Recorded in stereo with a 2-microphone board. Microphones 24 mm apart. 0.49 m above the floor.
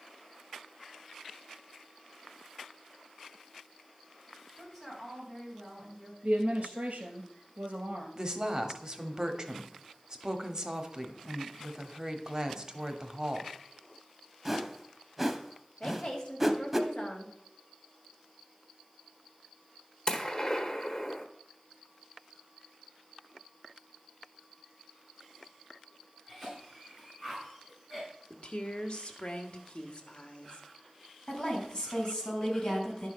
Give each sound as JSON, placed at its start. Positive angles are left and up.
{"t": 4.6, "sound": "a woman speaking", "side_deg": 5, "distance_m": 4.0}
{"t": 6.2, "sound": "a woman speaking", "side_deg": -65, "distance_m": 2.5}
{"t": 8.2, "sound": "a woman speaking", "side_deg": -30, "distance_m": 1.0}
{"t": 14.4, "sound": "a whoosh", "side_deg": -5, "distance_m": 0.8}
{"t": 15.8, "sound": "a woman speaking", "side_deg": 40, "distance_m": 2.0}
{"t": 20.1, "sound": "a gunshot", "side_deg": 30, "distance_m": 1.0}
{"t": 26.3, "sound": "a cough", "side_deg": 0, "distance_m": 5.0}
{"t": 28.3, "sound": "a woman speaking", "side_deg": 55, "distance_m": 1.2}
{"t": 31.3, "sound": "a woman speaking", "side_deg": 40, "distance_m": 4.0}